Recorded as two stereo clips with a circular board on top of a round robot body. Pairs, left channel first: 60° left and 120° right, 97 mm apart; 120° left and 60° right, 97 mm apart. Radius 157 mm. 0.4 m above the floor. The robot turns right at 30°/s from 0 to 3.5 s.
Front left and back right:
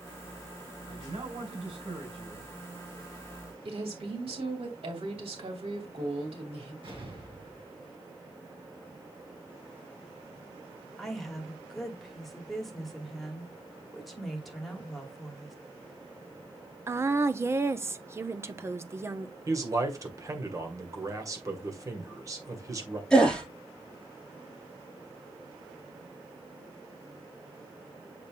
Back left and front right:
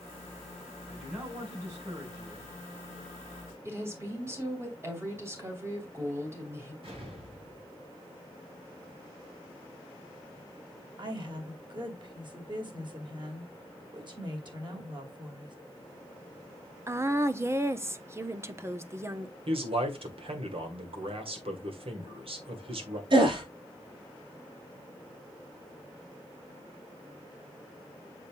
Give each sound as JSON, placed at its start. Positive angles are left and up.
{"t": 0.9, "sound": "a man speaking", "azimuth_deg": -145, "distance_m": 5.0}
{"t": 3.6, "sound": "a woman speaking", "azimuth_deg": -125, "distance_m": 3.0}
{"t": 6.8, "sound": "an explosion", "azimuth_deg": -90, "distance_m": 3.5}
{"t": 11.0, "sound": "a woman speaking", "azimuth_deg": -30, "distance_m": 2.5}
{"t": 16.9, "sound": "a woman speaking", "azimuth_deg": -90, "distance_m": 0.9}
{"t": 19.5, "sound": "a man speaking", "azimuth_deg": -70, "distance_m": 2.0}
{"t": 23.1, "sound": "a gasp", "azimuth_deg": -25, "distance_m": 5.0}